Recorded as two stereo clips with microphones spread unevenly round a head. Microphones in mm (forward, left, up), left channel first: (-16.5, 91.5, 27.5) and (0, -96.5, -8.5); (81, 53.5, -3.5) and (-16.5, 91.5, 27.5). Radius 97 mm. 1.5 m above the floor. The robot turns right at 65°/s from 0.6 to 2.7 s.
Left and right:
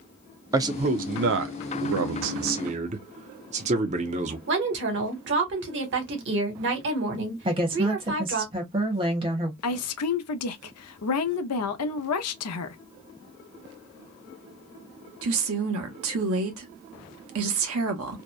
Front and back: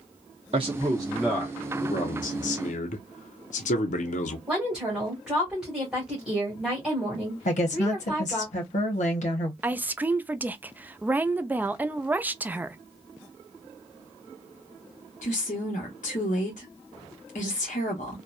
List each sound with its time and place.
0.5 s a man speaking: 160° right, 0.6 m; by 4.4 s 25° right, 0.6 m
4.5 s a woman speaking: 115° right, 1.3 m
7.5 s a woman speaking: 15° right, 0.9 m
9.6 s a woman speaking: 80° left, 0.5 m
15.2 s a woman speaking: 65° right, 0.9 m